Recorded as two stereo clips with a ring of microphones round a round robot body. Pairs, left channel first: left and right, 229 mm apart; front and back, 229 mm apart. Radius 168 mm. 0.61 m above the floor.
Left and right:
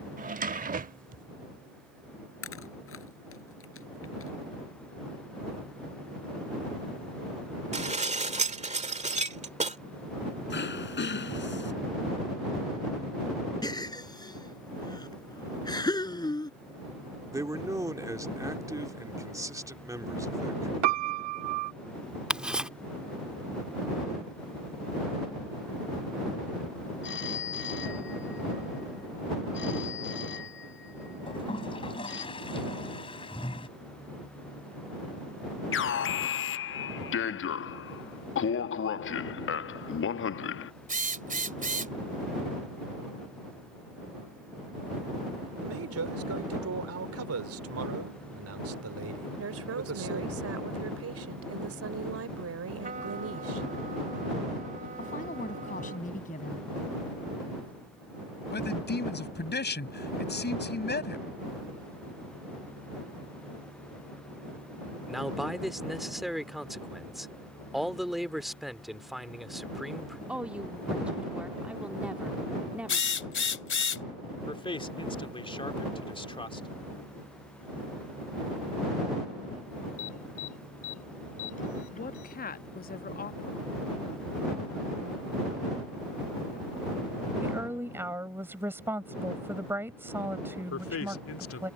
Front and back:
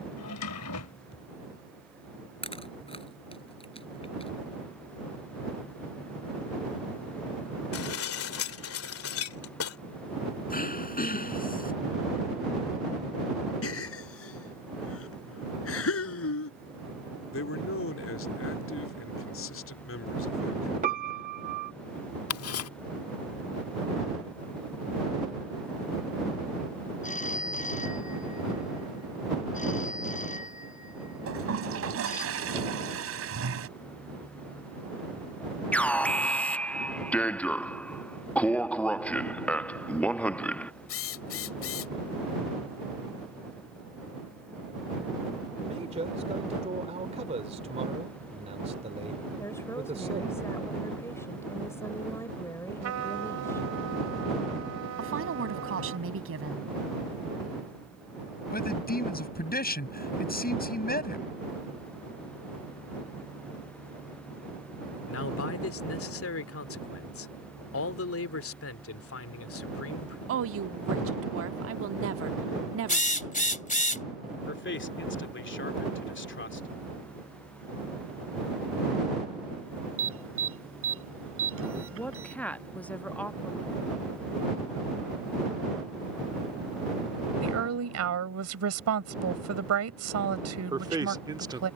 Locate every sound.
0.2 s a drawer: 35° right
2.4 s chewing: 65° left
7.7 s dishes clattering: 30° right
10.5 s throat clearing: 50° left
13.6 s a gasp: 15° left
17.3 s a man speaking: 15° right
20.8 s a piano: 110° right
22.3 s ticking: 5° right
27.0 s a phone ringing: 55° left
31.3 s a toilet flushing: 165° left
35.7 s an alarm: 85° left
40.9 s a drill: 35° right
45.6 s a man speaking: 110° right
49.4 s a woman speaking: 80° right
52.8 s a trumpet: 155° right
55.0 s a woman speaking: 155° left
58.5 s a man speaking: 50° left
65.1 s a man speaking: straight ahead
70.3 s a woman speaking: 175° right
72.9 s a drill: 55° left
74.5 s a man speaking: 25° left
80.0 s an alarm: 160° left
81.9 s a woman speaking: 80° left
87.4 s a woman speaking: 175° right
90.7 s a man speaking: 105° left